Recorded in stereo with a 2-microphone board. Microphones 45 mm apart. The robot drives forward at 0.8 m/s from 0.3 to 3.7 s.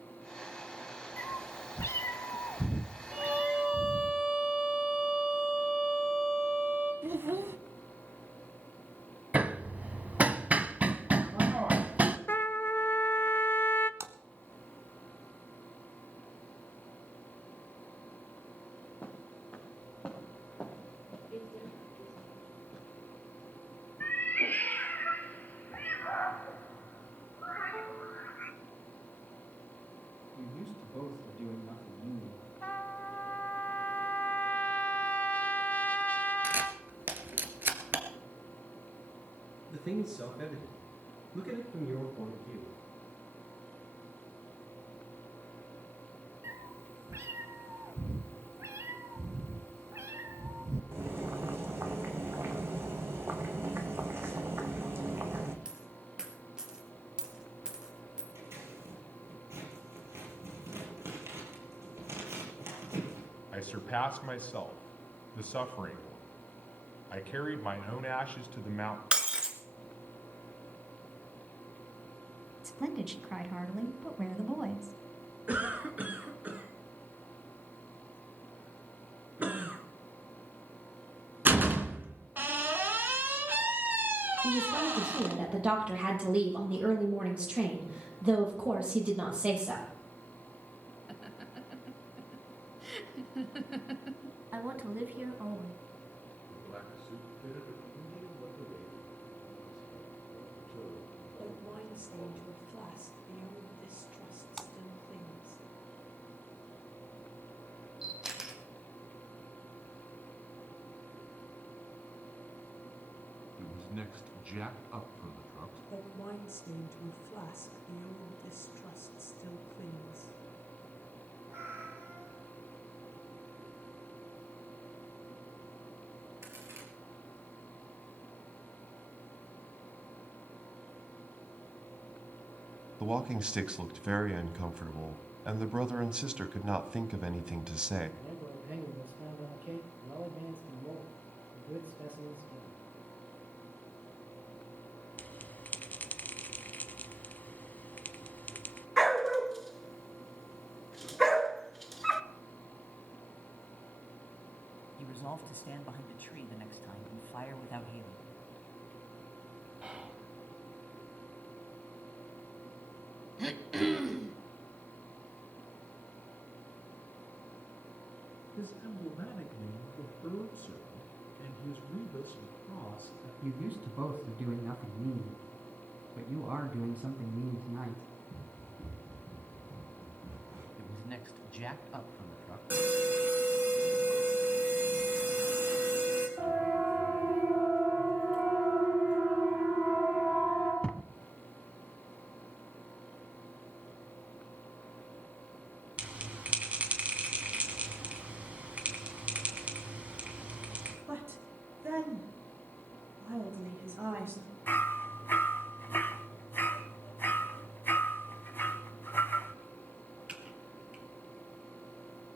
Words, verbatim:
The thing is self-evident. Look at it from your point of view. I surpassed myself, the suffering one. I carried my own ashes to the mountain. Splendid, she cried heartily, but where are the boys? He was glad to hear that the doctor had to leave on the early morning's train, though of course he did not say so. I want to live here always. Stage with flask, the old distrust still clings. It was next jacked up from the trucks. That wine stained with flask, the old distrust still clings. The walking sticks looked very uncomfortable, and the brother and sister could not think of anything to say. Never hanging was found on a cake, well advanced in mold, good specimens found. He resolved to stand behind a tree the next time and fire without hailing. His emblematic name, the bird serpent, and his rebus or cross. You're used to both of doing nothing mean, but you are doing something mean tonight. It was next jacked up from the truck. Wildly his eyes.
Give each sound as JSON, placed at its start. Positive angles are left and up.
{"t": 1.2, "sound": "a cat meowing", "side_deg": 40, "distance_m": 1.1}
{"t": 3.1, "sound": "a violin", "side_deg": -25, "distance_m": 6.0}
{"t": 7.0, "sound": "a child speaking", "side_deg": -55, "distance_m": 0.9}
{"t": 9.3, "sound": "hammering", "side_deg": -35, "distance_m": 0.8}
{"t": 12.3, "sound": "a trumpet", "side_deg": 50, "distance_m": 0.6}
{"t": 14.0, "sound": "a splash", "side_deg": -70, "distance_m": 0.9}
{"t": 19.0, "sound": "footsteps", "side_deg": 35, "distance_m": 3.5}
{"t": 24.0, "sound": "a cat meowing", "side_deg": 40, "distance_m": 1.2}
{"t": 27.7, "sound": "a piano", "side_deg": -10, "distance_m": 1.5}
{"t": 30.4, "sound": "a man speaking", "side_deg": 5, "distance_m": 6.0}
{"t": 32.6, "sound": "a trumpet", "side_deg": 40, "distance_m": 1.0}
{"t": 36.4, "sound": "a camera shutter", "side_deg": -50, "distance_m": 1.6}
{"t": 39.7, "sound": "a man speaking", "side_deg": -10, "distance_m": 4.5}
{"t": 46.4, "sound": "a cat meowing", "side_deg": -85, "distance_m": 1.4}
{"t": 50.9, "sound": "boiling", "side_deg": -60, "distance_m": 2.0}
{"t": 55.6, "sound": "a dropped coin", "side_deg": -15, "distance_m": 2.5}
{"t": 58.4, "sound": "scissors", "side_deg": -80, "distance_m": 6.0}
{"t": 63.5, "sound": "a man speaking", "side_deg": 30, "distance_m": 1.6}
{"t": 69.1, "sound": "breaking glass", "side_deg": -20, "distance_m": 2.0}
{"t": 72.6, "sound": "a woman speaking", "side_deg": -5, "distance_m": 1.8}
{"t": 75.5, "sound": "a cough", "side_deg": -40, "distance_m": 3.5}
{"t": 81.5, "sound": "a door slam", "side_deg": -45, "distance_m": 2.0}
{"t": 84.4, "sound": "a woman speaking", "side_deg": -30, "distance_m": 7.0}
{"t": 91.1, "sound": "laughter", "side_deg": 0, "distance_m": 1.3}
{"t": 94.5, "sound": "a woman speaking", "side_deg": -40, "distance_m": 1.8}
{"t": 96.5, "sound": "a man speaking", "side_deg": -15, "distance_m": 4.0}
{"t": 97.8, "sound": "a man speaking", "side_deg": -10, "distance_m": 5.0}
{"t": 101.4, "sound": "a woman speaking", "side_deg": -30, "distance_m": 5.0}
{"t": 104.6, "sound": "a splash", "side_deg": 5, "distance_m": 0.8}
{"t": 108.0, "sound": "a camera shutter", "side_deg": -15, "distance_m": 3.5}
{"t": 113.6, "sound": "a man speaking", "side_deg": -30, "distance_m": 1.9}
{"t": 115.9, "sound": "a woman speaking", "side_deg": 65, "distance_m": 3.5}
{"t": 121.5, "sound": "a cat meowing", "side_deg": -60, "distance_m": 3.5}
{"t": 126.4, "sound": "a crack", "side_deg": -75, "distance_m": 4.0}
{"t": 133.0, "sound": "a man speaking", "side_deg": -20, "distance_m": 1.1}
{"t": 138.2, "sound": "a man speaking", "side_deg": -45, "distance_m": 5.5}
{"t": 145.2, "sound": "a bell", "side_deg": 40, "distance_m": 0.8}
{"t": 149.0, "sound": "a dog barking", "side_deg": 5, "distance_m": 0.7}
{"t": 155.0, "sound": "a man speaking", "side_deg": 45, "distance_m": 1.5}
{"t": 159.8, "sound": "whispering", "side_deg": -20, "distance_m": 1.0}
{"t": 163.4, "sound": "throat clearing", "side_deg": -5, "distance_m": 1.3}
{"t": 168.6, "sound": "a man speaking", "side_deg": 45, "distance_m": 2.5}
{"t": 173.4, "sound": "a man speaking", "side_deg": -35, "distance_m": 2.5}
{"t": 178.3, "sound": "running footsteps", "side_deg": -70, "distance_m": 9.0}
{"t": 180.8, "sound": "a man speaking", "side_deg": 30, "distance_m": 1.4}
{"t": 182.7, "sound": "an alarm", "side_deg": -45, "distance_m": 4.0}
{"t": 186.4, "sound": "a siren", "side_deg": -40, "distance_m": 7.5}
{"t": 190.8, "sound": "a thud", "side_deg": 25, "distance_m": 0.9}
{"t": 196.0, "sound": "a bell", "side_deg": -30, "distance_m": 2.5}
{"t": 201.1, "sound": "a woman speaking", "side_deg": -60, "distance_m": 5.0}
{"t": 204.7, "sound": "hammering", "side_deg": 50, "distance_m": 1.0}
{"t": 210.3, "sound": "typing on a keyboard", "side_deg": -25, "distance_m": 2.5}